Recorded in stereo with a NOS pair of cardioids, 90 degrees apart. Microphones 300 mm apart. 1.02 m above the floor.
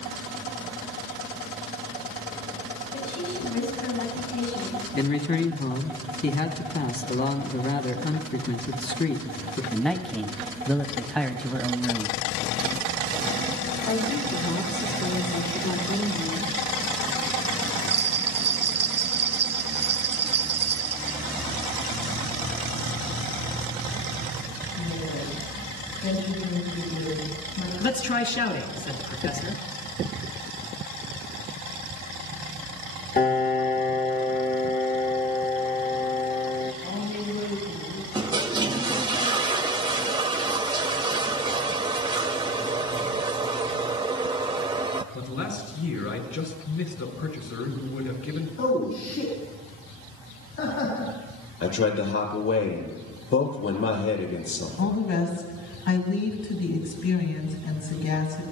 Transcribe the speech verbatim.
In returning home, he had to pass along the rather unfrequented street. If the night came, Lilith retired to her own room. I think perhaps as well as I could not blame her. Let's try shouting, said the professor. But last year I just missed a purchaser who would have given... Oh, shit! I tried to hop away. Both went my head against something. All the rest I leave to the experience and sagacity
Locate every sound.
2.9 s a woman speaking: 65° left, 8.5 m
4.9 s a man speaking: 30° left, 1.7 m
9.7 s a man speaking: straight ahead, 0.9 m
13.9 s a woman speaking: 55° left, 1.7 m
17.9 s a bell: 35° right, 0.6 m
24.8 s a woman speaking: 60° left, 7 m
27.8 s a man speaking: 40° left, 2 m
33.2 s a piano: 30° left, 0.9 m
36.8 s a woman speaking: 50° left, 3 m
38.1 s a toilet flushing: 15° right, 0.7 m
45.1 s a man speaking: 55° left, 5 m
48.6 s a man speaking: 55° left, 4.5 m
51.6 s a man speaking: 50° left, 5 m
54.8 s a woman speaking: 60° left, 6.5 m